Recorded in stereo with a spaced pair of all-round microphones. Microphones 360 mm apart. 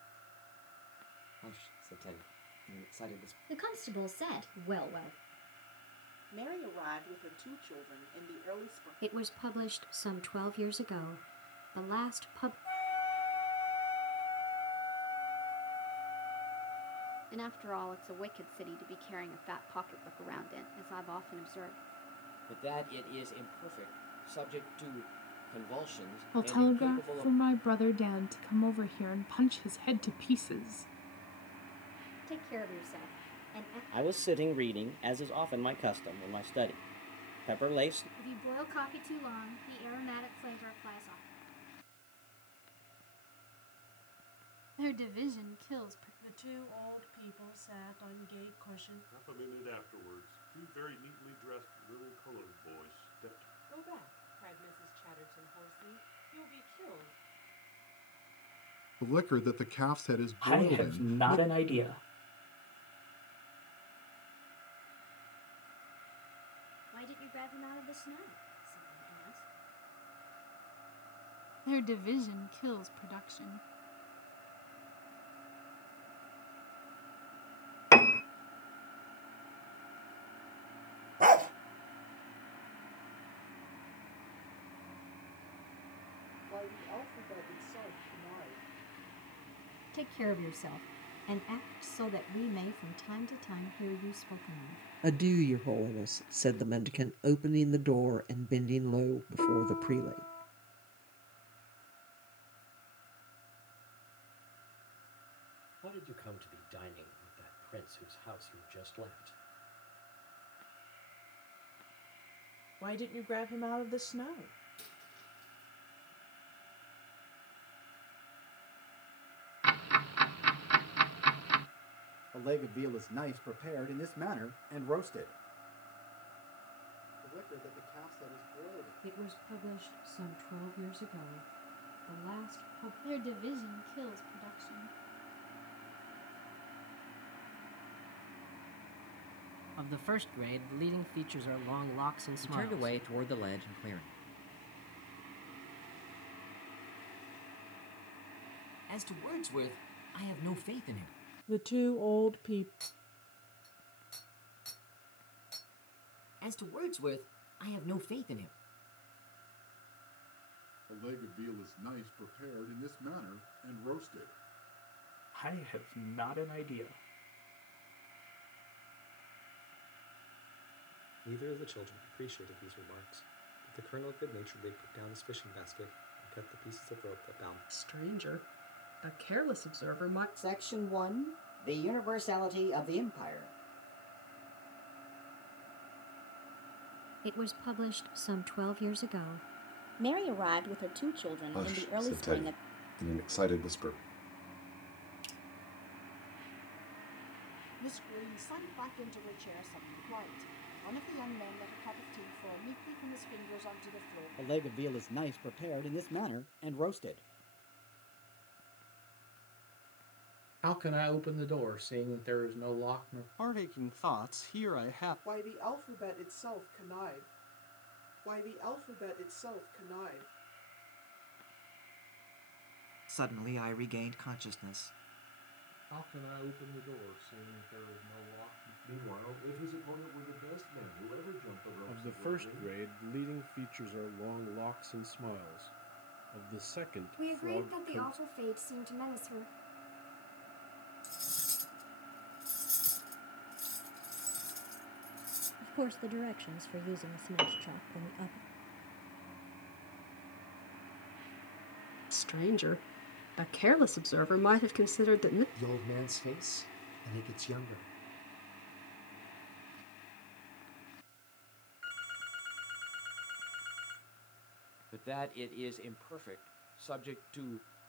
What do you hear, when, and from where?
1.4 s a man speaking: 15° left (ahead or behind), 2.5 m
3.5 s a woman speaking: 35° right (ahead or behind), 2.5 m
6.3 s a woman speaking: 10° right (ahead or behind), 4.5 m
9.0 s a woman speaking: 40° right (ahead or behind), 1.1 m
12.7 s a flute: 15° left (ahead or behind), 4 m
17.3 s a woman speaking: centre (ahead or behind), 1.3 m
22.5 s a man speaking: 20° left (ahead or behind), 2 m
26.3 s a woman speaking: 45° left (ahead or behind), 0.5 m
32.3 s a woman speaking: centre (ahead or behind), 3.5 m
33.9 s a man speaking: 20° right (ahead or behind), 0.7 m
38.2 s a woman speaking: 35° left (ahead or behind), 1.5 m
44.8 s a woman speaking: 70° right (ahead or behind), 1.1 m
46.2 s a woman speaking: 70° left (ahead or behind), 1.9 m
49.1 s a man speaking: 40° left (ahead or behind), 2.5 m
53.7 s a woman speaking: 5° left (ahead or behind), 6 m
59.0 s a man speaking: 50° left (ahead or behind), 0.6 m
60.4 s a man speaking: 15° left (ahead or behind), 4 m
66.9 s a woman speaking: 35° left (ahead or behind), 4 m
71.7 s a woman speaking: 50° left (ahead or behind), 0.7 m
77.9 s a piano: 5° left (ahead or behind), 0.8 m
81.2 s a dog barking: 20° right (ahead or behind), 1.1 m
86.5 s a woman speaking: 5° left (ahead or behind), 7.5 m
89.9 s a woman speaking: 60° left (ahead or behind), 1.1 m
95.0 s a woman speaking: 25° right (ahead or behind), 0.6 m
99.4 s a piano: 20° left (ahead or behind), 4 m
105.8 s a man speaking: 25° left (ahead or behind), 4.5 m
112.8 s a woman speaking: 10° left (ahead or behind), 2.5 m
114.8 s a dropped coin: 25° left (ahead or behind), 7.5 m
119.6 s ticking: 45° right (ahead or behind), 0.6 m
122.3 s a man speaking: 5° right (ahead or behind), 2 m
127.2 s a man speaking: 10° left (ahead or behind), 5 m
129.0 s a woman speaking: 40° right (ahead or behind), 2.5 m
133.0 s a woman speaking: 15° right (ahead or behind), 3.5 m
139.8 s a man speaking: 60° right (ahead or behind), 0.8 m
142.4 s a man speaking: 30° left (ahead or behind), 0.7 m
148.9 s a man speaking: 60° left (ahead or behind), 1.6 m
151.5 s a woman speaking: 15° left (ahead or behind), 0.6 m
152.8 s a clink: centre (ahead or behind), 8 m
156.4 s a man speaking: 45° left (ahead or behind), 1.5 m
160.9 s a man speaking: 40° right (ahead or behind), 2.5 m
165.3 s a man speaking: 60° left (ahead or behind), 1.5 m
171.2 s a man speaking: 35° left (ahead or behind), 1.6 m
177.7 s a woman speaking: 40° right (ahead or behind), 1.5 m
180.4 s a man speaking: 15° left (ahead or behind), 3.5 m
187.2 s a woman speaking: 40° right (ahead or behind), 0.7 m
190.0 s a woman speaking: 15° right (ahead or behind), 0.9 m
191.5 s a man speaking: 10° left (ahead or behind), 2.5 m
195.2 s dripping: 55° right (ahead or behind), 1.7 m
197.8 s a woman speaking: 65° left (ahead or behind), 1.5 m
204.4 s a man speaking: 15° left (ahead or behind), 0.6 m
210.6 s a man speaking: 25° right (ahead or behind), 2 m
213.4 s a man speaking: 60° left (ahead or behind), 0.6 m
215.2 s a woman speaking: 5° left (ahead or behind), 7.5 m
218.2 s a woman speaking: 15° right (ahead or behind), 4.5 m
223.1 s a man speaking: 50° right (ahead or behind), 1.0 m
225.9 s a man speaking: 30° right (ahead or behind), 2.0 m
228.8 s a man speaking: 45° right (ahead or behind), 3 m
231.9 s a man speaking: 25° right (ahead or behind), 1.0 m
237.2 s a woman speaking: 45° right (ahead or behind), 2.5 m
241.0 s cutlery clinking: 35° left (ahead or behind), 1.1 m
245.6 s a woman speaking: 25° right (ahead or behind), 0.5 m
247.4 s a piano: 5° right (ahead or behind), 1.1 m
252.1 s a woman speaking: 50° left (ahead or behind), 0.7 m
255.6 s a man speaking: 60° left (ahead or behind), 2 m
261.8 s a phone ringing: 40° right (ahead or behind), 2.5 m
264.9 s a man speaking: 5° left (ahead or behind), 1.1 m